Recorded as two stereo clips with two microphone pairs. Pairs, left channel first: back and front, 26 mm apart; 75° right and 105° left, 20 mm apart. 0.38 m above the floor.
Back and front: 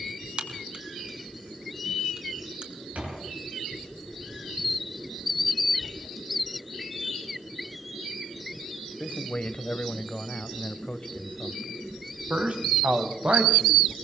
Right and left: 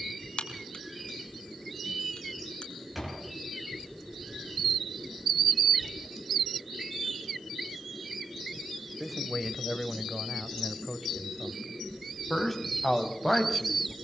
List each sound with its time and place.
0.4 s a crack: 45° right, 3 m
3.0 s a door slam: 25° left, 7 m
9.0 s a man speaking: 165° right, 1.5 m
12.3 s a man speaking: 5° left, 3 m